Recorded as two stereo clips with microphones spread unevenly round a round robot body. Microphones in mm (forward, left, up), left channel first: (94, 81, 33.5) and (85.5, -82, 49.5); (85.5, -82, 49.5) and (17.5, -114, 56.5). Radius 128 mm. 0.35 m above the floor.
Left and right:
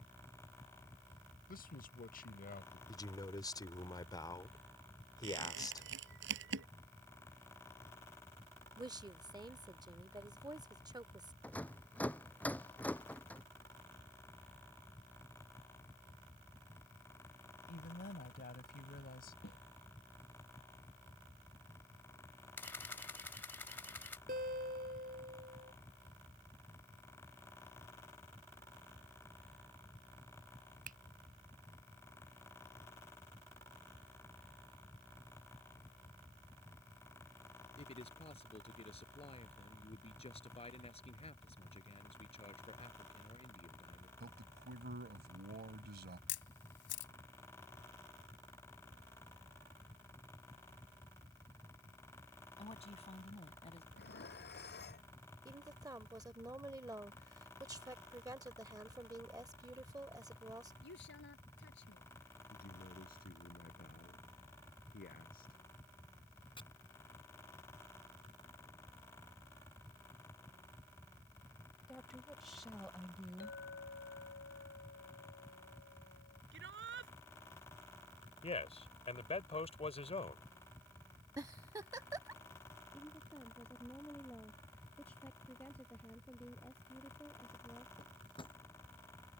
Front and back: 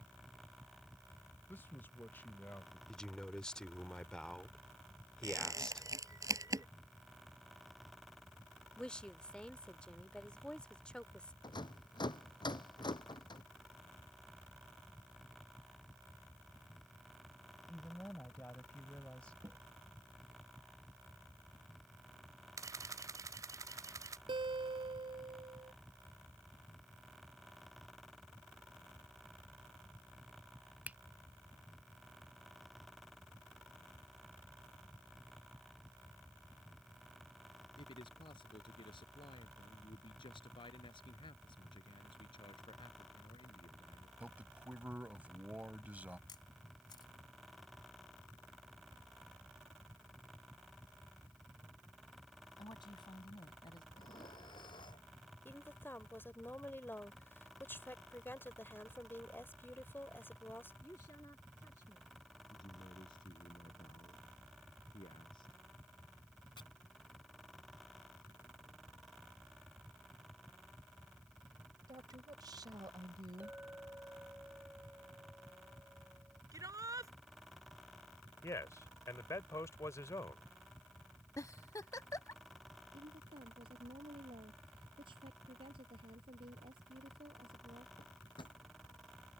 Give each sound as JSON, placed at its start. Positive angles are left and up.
{"t": 1.5, "sound": "a man speaking", "azimuth_deg": 90}
{"t": 2.9, "sound": "a man speaking", "azimuth_deg": 85}
{"t": 5.2, "sound": "a squeak", "azimuth_deg": -110}
{"t": 8.8, "sound": "a woman speaking", "azimuth_deg": -35}
{"t": 11.4, "sound": "a rattle", "azimuth_deg": 5}
{"t": 17.7, "sound": "a woman speaking", "azimuth_deg": 100}
{"t": 19.4, "sound": "a snare drum", "azimuth_deg": 130}
{"t": 22.6, "sound": "a camera shutter", "azimuth_deg": 160}
{"t": 24.3, "sound": "a guitar", "azimuth_deg": -150}
{"t": 30.9, "sound": "a finger snap", "azimuth_deg": -85}
{"t": 37.8, "sound": "a man speaking", "azimuth_deg": 35}
{"t": 44.2, "sound": "a man speaking", "azimuth_deg": -85}
{"t": 46.3, "sound": "a camera shutter", "azimuth_deg": 80}
{"t": 52.6, "sound": "a woman speaking", "azimuth_deg": 35}
{"t": 53.9, "sound": "dishes clattering", "azimuth_deg": 70}
{"t": 55.5, "sound": "a woman speaking", "azimuth_deg": -25}
{"t": 60.8, "sound": "a woman speaking", "azimuth_deg": 95}
{"t": 62.5, "sound": "a man speaking", "azimuth_deg": 60}
{"t": 66.6, "sound": "chopping", "azimuth_deg": 30}
{"t": 71.8, "sound": "a woman speaking", "azimuth_deg": 175}
{"t": 73.4, "sound": "a clink", "azimuth_deg": 125}
{"t": 76.5, "sound": "a shout", "azimuth_deg": -115}
{"t": 78.4, "sound": "a man speaking", "azimuth_deg": 55}
{"t": 81.4, "sound": "a giggle", "azimuth_deg": -20}
{"t": 82.9, "sound": "a woman speaking", "azimuth_deg": 170}
{"t": 88.0, "sound": "a drawer", "azimuth_deg": 25}